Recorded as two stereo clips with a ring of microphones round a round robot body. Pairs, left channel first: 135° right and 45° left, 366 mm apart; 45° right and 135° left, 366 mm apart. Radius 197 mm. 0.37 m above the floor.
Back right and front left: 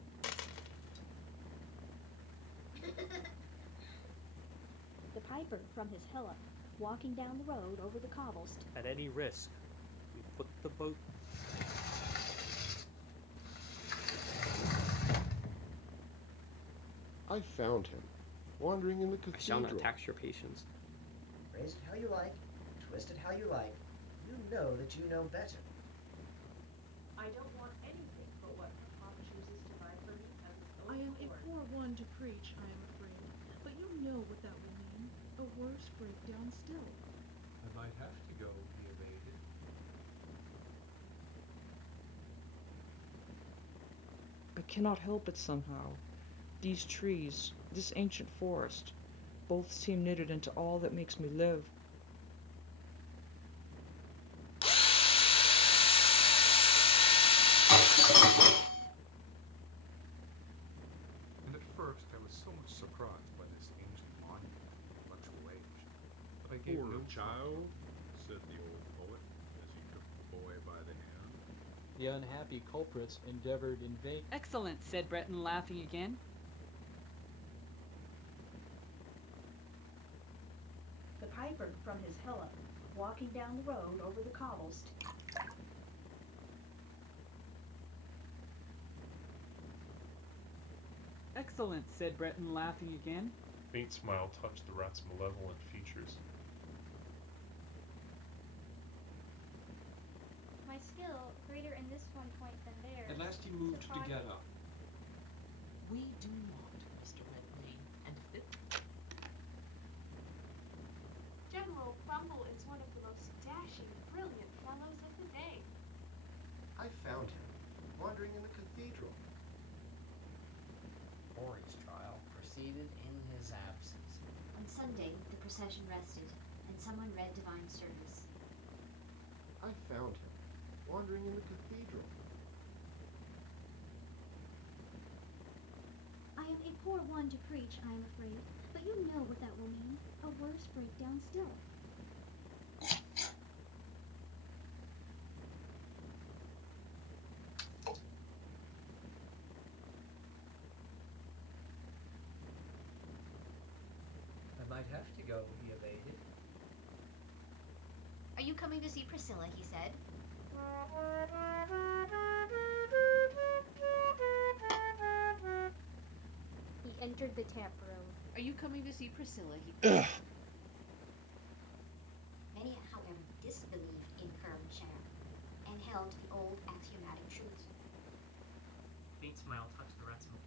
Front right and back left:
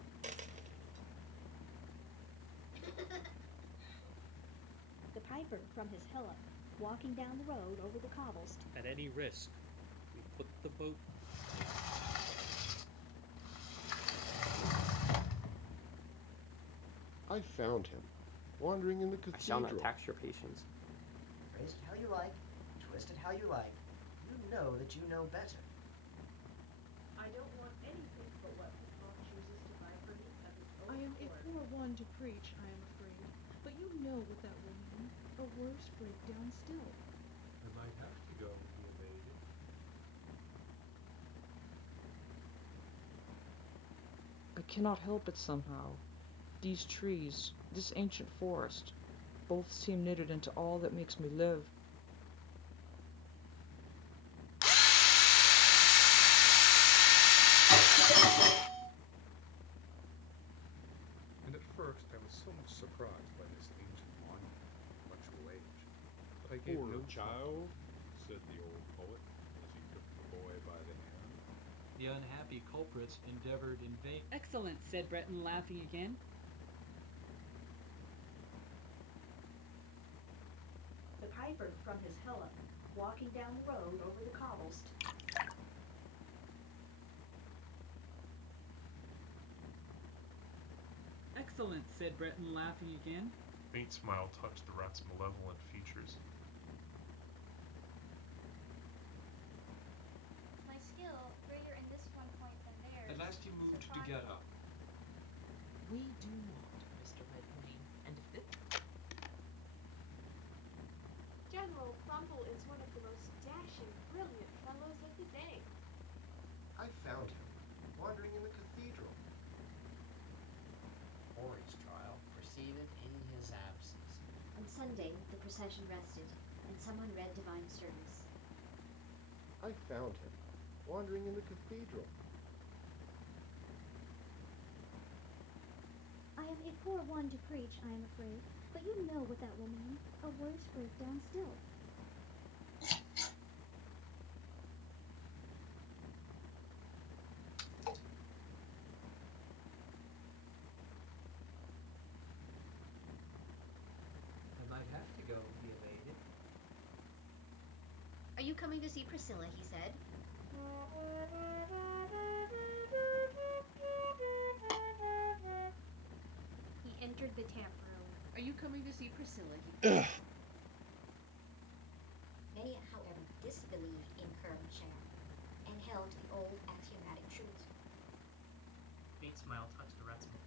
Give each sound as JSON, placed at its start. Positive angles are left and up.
{"t": 0.2, "sound": "a dropped coin", "azimuth_deg": -155, "distance_m": 0.8}
{"t": 2.7, "sound": "laughter", "azimuth_deg": -85, "distance_m": 6.5}
{"t": 5.2, "sound": "a woman speaking", "azimuth_deg": -85, "distance_m": 1.3}
{"t": 8.8, "sound": "a man speaking", "azimuth_deg": 150, "distance_m": 0.8}
{"t": 11.1, "sound": "a sliding door", "azimuth_deg": -75, "distance_m": 1.5}
{"t": 17.3, "sound": "a man speaking", "azimuth_deg": -90, "distance_m": 1.0}
{"t": 19.3, "sound": "a man speaking", "azimuth_deg": -120, "distance_m": 1.1}
{"t": 21.5, "sound": "a man speaking", "azimuth_deg": -70, "distance_m": 3.5}
{"t": 27.2, "sound": "a woman speaking", "azimuth_deg": 80, "distance_m": 4.0}
{"t": 30.9, "sound": "a woman speaking", "azimuth_deg": 5, "distance_m": 1.7}
{"t": 37.6, "sound": "a man speaking", "azimuth_deg": 90, "distance_m": 3.5}
{"t": 44.6, "sound": "a woman speaking", "azimuth_deg": -100, "distance_m": 0.8}
{"t": 54.6, "sound": "a drill", "azimuth_deg": -65, "distance_m": 0.7}
{"t": 57.7, "sound": "a doorbell", "azimuth_deg": -95, "distance_m": 6.0}
{"t": 61.5, "sound": "a man speaking", "azimuth_deg": 10, "distance_m": 1.5}
{"t": 66.7, "sound": "a man speaking", "azimuth_deg": 15, "distance_m": 0.9}
{"t": 72.0, "sound": "a man speaking", "azimuth_deg": 150, "distance_m": 1.3}
{"t": 74.3, "sound": "a man speaking", "azimuth_deg": 135, "distance_m": 1.1}
{"t": 81.2, "sound": "a woman speaking", "azimuth_deg": -50, "distance_m": 5.0}
{"t": 85.0, "sound": "dripping", "azimuth_deg": -35, "distance_m": 0.6}
{"t": 91.3, "sound": "a man speaking", "azimuth_deg": 150, "distance_m": 1.0}
{"t": 93.7, "sound": "a man speaking", "azimuth_deg": -70, "distance_m": 2.0}
{"t": 100.7, "sound": "a woman speaking", "azimuth_deg": 130, "distance_m": 3.5}
{"t": 103.1, "sound": "a man speaking", "azimuth_deg": -60, "distance_m": 5.5}
{"t": 105.8, "sound": "a woman speaking", "azimuth_deg": -105, "distance_m": 2.0}
{"t": 108.5, "sound": "tape being pulled", "azimuth_deg": -5, "distance_m": 0.7}
{"t": 111.5, "sound": "a woman speaking", "azimuth_deg": -100, "distance_m": 4.0}
{"t": 116.8, "sound": "a man speaking", "azimuth_deg": -90, "distance_m": 5.5}
{"t": 121.3, "sound": "a man speaking", "azimuth_deg": -55, "distance_m": 6.0}
{"t": 124.5, "sound": "a woman speaking", "azimuth_deg": 85, "distance_m": 4.5}
{"t": 129.6, "sound": "a man speaking", "azimuth_deg": 50, "distance_m": 1.5}
{"t": 136.4, "sound": "a woman speaking", "azimuth_deg": -125, "distance_m": 1.4}
{"t": 142.8, "sound": "scissors", "azimuth_deg": -100, "distance_m": 4.5}
{"t": 147.6, "sound": "a splash", "azimuth_deg": -85, "distance_m": 6.0}
{"t": 154.6, "sound": "a man speaking", "azimuth_deg": 90, "distance_m": 5.0}
{"t": 158.4, "sound": "a woman speaking", "azimuth_deg": -100, "distance_m": 2.0}
{"t": 160.5, "sound": "a flute", "azimuth_deg": 60, "distance_m": 0.6}
{"t": 164.7, "sound": "tapping", "azimuth_deg": -75, "distance_m": 6.5}
{"t": 166.8, "sound": "a woman speaking", "azimuth_deg": 150, "distance_m": 1.6}
{"t": 168.3, "sound": "a woman speaking", "azimuth_deg": 175, "distance_m": 1.6}
{"t": 169.8, "sound": "a gasp", "azimuth_deg": 90, "distance_m": 0.7}
{"t": 172.5, "sound": "a woman speaking", "azimuth_deg": -100, "distance_m": 4.0}
{"t": 179.2, "sound": "a man speaking", "azimuth_deg": -95, "distance_m": 6.0}